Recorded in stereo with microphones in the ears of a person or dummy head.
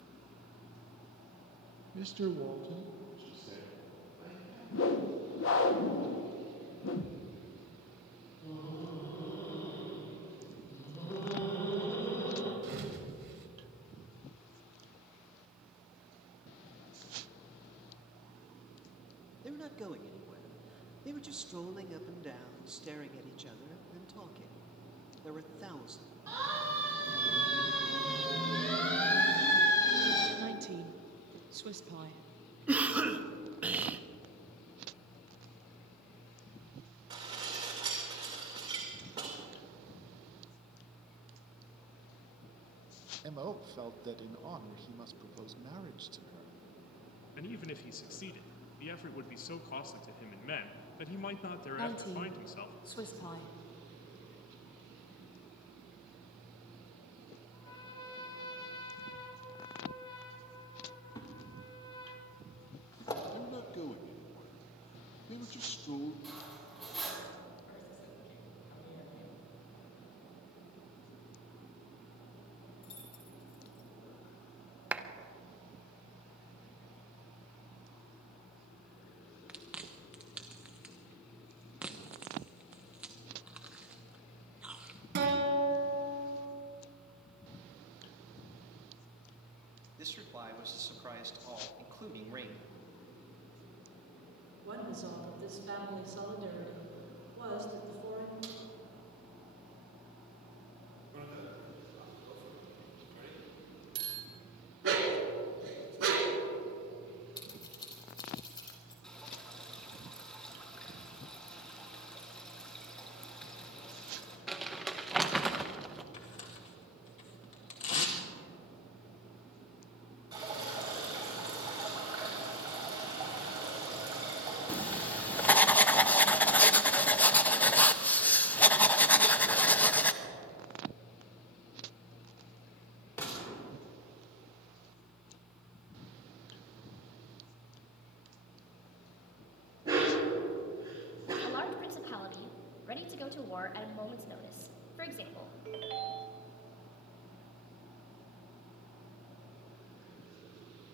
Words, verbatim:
Mister Walton, she said, I They were not going anywhere. They were just strolling up and down, staring at each other and talking. There were thousands. Nineteen. Swiss pie. Emma felt that in honor he must propose marriage to her. And even if he succeeded, the effort would be so costly to him and men that he might not thereafter find himself. Swiss pie. I'm not going anywhere. They were just strolling. This reply was a surprise to all, including Raymond. One result of this family solidarity was that the foreign... ready to go to war at a moment's notice. For example,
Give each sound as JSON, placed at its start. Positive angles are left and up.
{"t": 1.9, "sound": "a man speaking", "side_deg": -50, "distance_m": 0.6}
{"t": 4.7, "sound": "a whoosh", "side_deg": 75, "distance_m": 1.0}
{"t": 8.4, "sound": "laughter", "side_deg": 15, "distance_m": 7.5}
{"t": 12.6, "sound": "a thud", "side_deg": -55, "distance_m": 1.4}
{"t": 19.4, "sound": "a man speaking", "side_deg": -5, "distance_m": 0.7}
{"t": 26.3, "sound": "a siren", "side_deg": -20, "distance_m": 5.5}
{"t": 30.4, "sound": "a woman speaking", "side_deg": -60, "distance_m": 0.6}
{"t": 32.7, "sound": "a cough", "side_deg": -10, "distance_m": 1.2}
{"t": 37.1, "sound": "dishes clattering", "side_deg": -30, "distance_m": 2.5}
{"t": 43.2, "sound": "a man speaking", "side_deg": -25, "distance_m": 0.6}
{"t": 47.4, "sound": "a man speaking", "side_deg": 35, "distance_m": 0.6}
{"t": 51.8, "sound": "a woman speaking", "side_deg": 25, "distance_m": 1.0}
{"t": 57.5, "sound": "a trumpet", "side_deg": 25, "distance_m": 4.5}
{"t": 61.1, "sound": "a thud", "side_deg": 30, "distance_m": 2.0}
{"t": 63.3, "sound": "a man speaking", "side_deg": 30, "distance_m": 0.8}
{"t": 66.2, "sound": "cutlery clinking", "side_deg": 0, "distance_m": 6.0}
{"t": 67.7, "sound": "a man speaking", "side_deg": 65, "distance_m": 7.0}
{"t": 72.8, "sound": "keys jangling", "side_deg": 65, "distance_m": 3.0}
{"t": 74.9, "sound": "a clap", "side_deg": -10, "distance_m": 0.7}
{"t": 79.5, "sound": "chewing", "side_deg": -5, "distance_m": 1.0}
{"t": 85.2, "sound": "a guitar", "side_deg": -55, "distance_m": 2.5}
{"t": 90.0, "sound": "a man speaking", "side_deg": -20, "distance_m": 1.8}
{"t": 94.6, "sound": "a woman speaking", "side_deg": -65, "distance_m": 3.5}
{"t": 98.4, "sound": "a snare drum", "side_deg": -80, "distance_m": 3.5}
{"t": 101.1, "sound": "a bicycle bell", "side_deg": -50, "distance_m": 3.5}
{"t": 104.8, "sound": "a dog barking", "side_deg": -75, "distance_m": 3.5}
{"t": 107.4, "sound": "scissors", "side_deg": 25, "distance_m": 4.5}
{"t": 109.0, "sound": "dripping", "side_deg": 5, "distance_m": 3.5}
{"t": 114.5, "sound": "crumpling", "side_deg": 0, "distance_m": 0.8}
{"t": 116.1, "sound": "tearing paper", "side_deg": 40, "distance_m": 1.5}
{"t": 120.3, "sound": "dripping", "side_deg": -20, "distance_m": 4.0}
{"t": 124.7, "sound": "writing", "side_deg": 5, "distance_m": 0.6}
{"t": 133.2, "sound": "a gunshot", "side_deg": 15, "distance_m": 3.0}
{"t": 139.8, "sound": "a dog barking", "side_deg": -20, "distance_m": 6.5}
{"t": 141.4, "sound": "a woman speaking", "side_deg": 15, "distance_m": 1.3}
{"t": 145.7, "sound": "a ringtone", "side_deg": -35, "distance_m": 0.9}